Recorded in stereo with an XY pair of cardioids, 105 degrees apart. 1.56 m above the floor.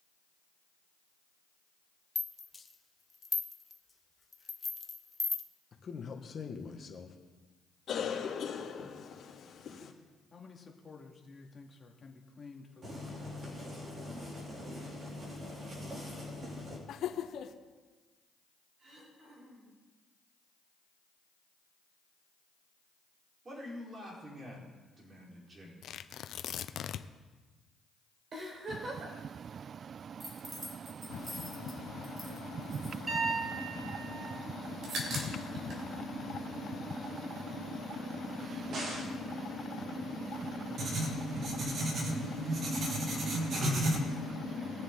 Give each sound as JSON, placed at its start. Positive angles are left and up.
{"t": 2.1, "sound": "a rattle", "azimuth_deg": 20, "distance_m": 1.0}
{"t": 5.7, "sound": "a man speaking", "azimuth_deg": 40, "distance_m": 1.6}
{"t": 7.9, "sound": "a cough", "azimuth_deg": 50, "distance_m": 3.0}
{"t": 10.3, "sound": "a man speaking", "azimuth_deg": 20, "distance_m": 2.5}
{"t": 12.8, "sound": "boiling", "azimuth_deg": -45, "distance_m": 4.0}
{"t": 16.9, "sound": "laughter", "azimuth_deg": 60, "distance_m": 1.1}
{"t": 18.8, "sound": "throat clearing", "azimuth_deg": -55, "distance_m": 5.0}
{"t": 23.4, "sound": "a man speaking", "azimuth_deg": -35, "distance_m": 4.0}
{"t": 25.8, "sound": "tearing paper", "azimuth_deg": 60, "distance_m": 0.6}
{"t": 28.3, "sound": "a giggle", "azimuth_deg": -50, "distance_m": 3.0}
{"t": 30.2, "sound": "keys jangling", "azimuth_deg": -20, "distance_m": 5.5}
{"t": 33.1, "sound": "a piano", "azimuth_deg": -30, "distance_m": 7.0}
{"t": 34.8, "sound": "a crack", "azimuth_deg": -65, "distance_m": 3.5}
{"t": 38.7, "sound": "a crack", "azimuth_deg": -60, "distance_m": 2.5}
{"t": 40.8, "sound": "writing", "azimuth_deg": -55, "distance_m": 2.0}